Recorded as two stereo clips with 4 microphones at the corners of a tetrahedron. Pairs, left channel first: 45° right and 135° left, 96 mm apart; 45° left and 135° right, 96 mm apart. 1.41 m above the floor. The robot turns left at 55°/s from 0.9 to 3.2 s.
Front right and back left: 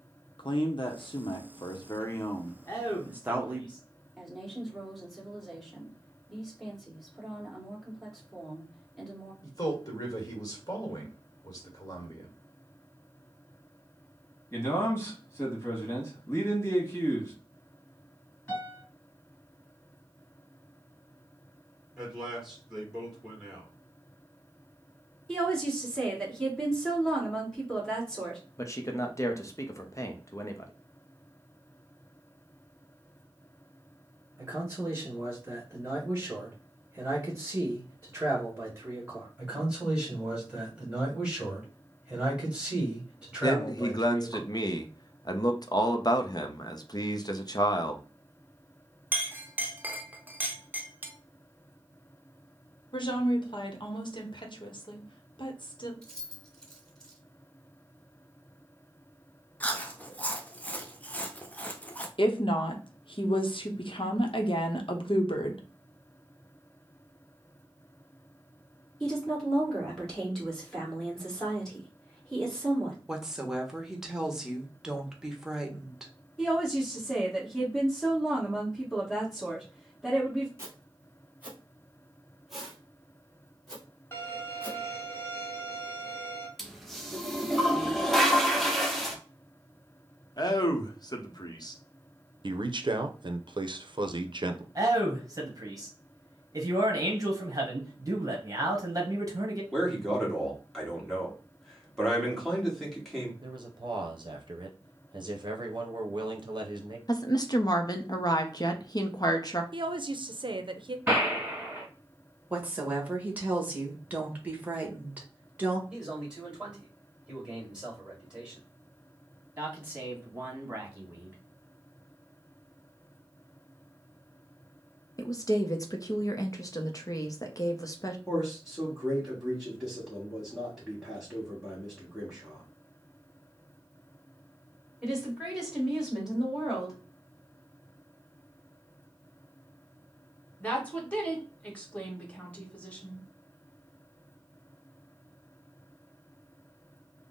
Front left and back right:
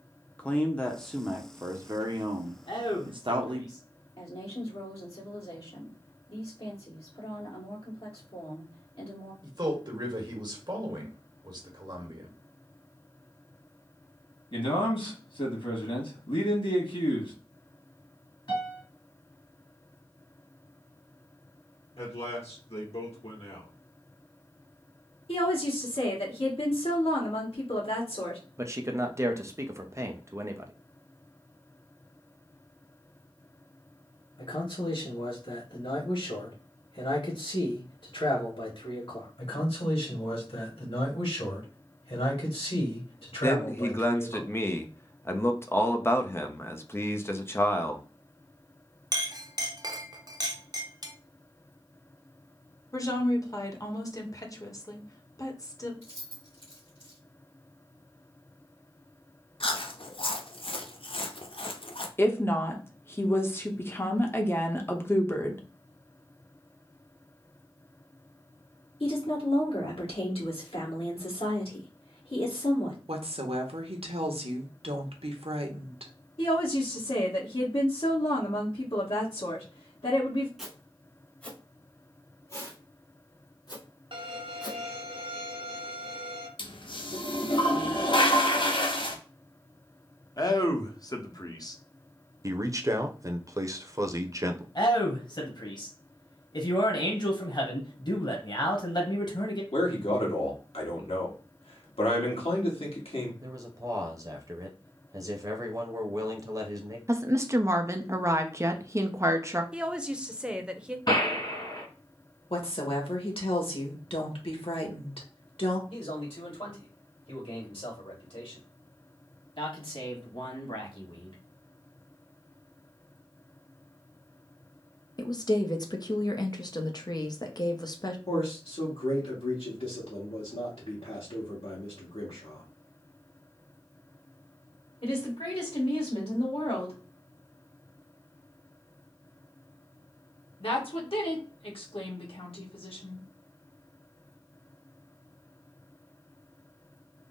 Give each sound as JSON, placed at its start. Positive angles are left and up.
{"t": 0.4, "sound": "a man speaking", "azimuth_deg": -30, "distance_m": 0.5}
{"t": 2.7, "sound": "a man speaking", "azimuth_deg": 25, "distance_m": 0.8}
{"t": 4.2, "sound": "a woman speaking", "azimuth_deg": 45, "distance_m": 1.8}
{"t": 9.4, "sound": "a man speaking", "azimuth_deg": -95, "distance_m": 1.4}
{"t": 14.5, "sound": "a man speaking", "azimuth_deg": 20, "distance_m": 1.6}
{"t": 18.5, "sound": "a piano", "azimuth_deg": 30, "distance_m": 2.5}
{"t": 22.0, "sound": "a man speaking", "azimuth_deg": 45, "distance_m": 1.7}
{"t": 25.3, "sound": "a woman speaking", "azimuth_deg": 40, "distance_m": 1.6}
{"t": 28.6, "sound": "a man speaking", "azimuth_deg": -85, "distance_m": 0.5}
{"t": 34.4, "sound": "a man speaking", "azimuth_deg": 75, "distance_m": 1.7}
{"t": 39.4, "sound": "a man speaking", "azimuth_deg": 55, "distance_m": 1.9}
{"t": 43.4, "sound": "a man speaking", "azimuth_deg": -10, "distance_m": 0.5}
{"t": 49.1, "sound": "a clink", "azimuth_deg": -160, "distance_m": 0.6}
{"t": 52.9, "sound": "a woman speaking", "azimuth_deg": -10, "distance_m": 0.9}
{"t": 56.0, "sound": "keys jangling", "azimuth_deg": 35, "distance_m": 1.9}
{"t": 59.6, "sound": "chewing", "azimuth_deg": 30, "distance_m": 0.6}
{"t": 62.2, "sound": "a woman speaking", "azimuth_deg": -20, "distance_m": 0.7}
{"t": 69.0, "sound": "a woman speaking", "azimuth_deg": 40, "distance_m": 1.7}
{"t": 73.1, "sound": "a woman speaking", "azimuth_deg": -140, "distance_m": 0.9}
{"t": 76.4, "sound": "a woman speaking", "azimuth_deg": 40, "distance_m": 1.3}
{"t": 80.6, "sound": "footsteps", "azimuth_deg": 140, "distance_m": 1.5}
{"t": 84.1, "sound": "a violin", "azimuth_deg": -105, "distance_m": 0.9}
{"t": 86.6, "sound": "a toilet flushing", "azimuth_deg": 45, "distance_m": 0.6}
{"t": 90.4, "sound": "a man speaking", "azimuth_deg": 0, "distance_m": 0.8}
{"t": 92.4, "sound": "a man speaking", "azimuth_deg": 170, "distance_m": 0.6}
{"t": 94.8, "sound": "a man speaking", "azimuth_deg": 85, "distance_m": 1.0}
{"t": 99.7, "sound": "a man speaking", "azimuth_deg": 45, "distance_m": 1.5}
{"t": 103.4, "sound": "a man speaking", "azimuth_deg": 170, "distance_m": 0.6}
{"t": 107.1, "sound": "a woman speaking", "azimuth_deg": -80, "distance_m": 0.6}
{"t": 109.7, "sound": "a woman speaking", "azimuth_deg": 150, "distance_m": 0.6}
{"t": 111.1, "sound": "a gunshot", "azimuth_deg": 70, "distance_m": 2.0}
{"t": 112.5, "sound": "a woman speaking", "azimuth_deg": 65, "distance_m": 1.3}
{"t": 115.9, "sound": "a man speaking", "azimuth_deg": 55, "distance_m": 1.8}
{"t": 119.6, "sound": "a man speaking", "azimuth_deg": 70, "distance_m": 1.7}
{"t": 125.2, "sound": "a woman speaking", "azimuth_deg": 5, "distance_m": 0.6}
{"t": 128.3, "sound": "a man speaking", "azimuth_deg": 50, "distance_m": 1.5}
{"t": 135.0, "sound": "a woman speaking", "azimuth_deg": 50, "distance_m": 1.8}
{"t": 140.6, "sound": "a woman speaking", "azimuth_deg": 30, "distance_m": 1.3}